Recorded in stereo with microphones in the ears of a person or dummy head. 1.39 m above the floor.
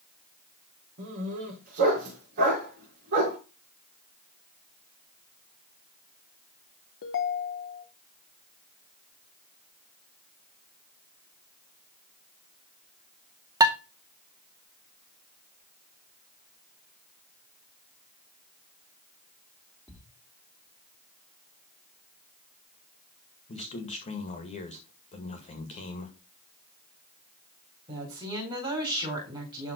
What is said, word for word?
We stood straining our ears, but nothing came. That's the end of those short-necked yellow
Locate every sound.
1.0 s a dog barking: 50° right (ahead or behind), 4 m
7.0 s a ringtone: 55° left (ahead or behind), 1.2 m
13.6 s dishes clattering: 20° right (ahead or behind), 0.7 m
19.9 s a thud: centre (ahead or behind), 1.5 m
23.5 s a man speaking: 40° left (ahead or behind), 2.0 m
27.9 s a woman speaking: 25° right (ahead or behind), 5 m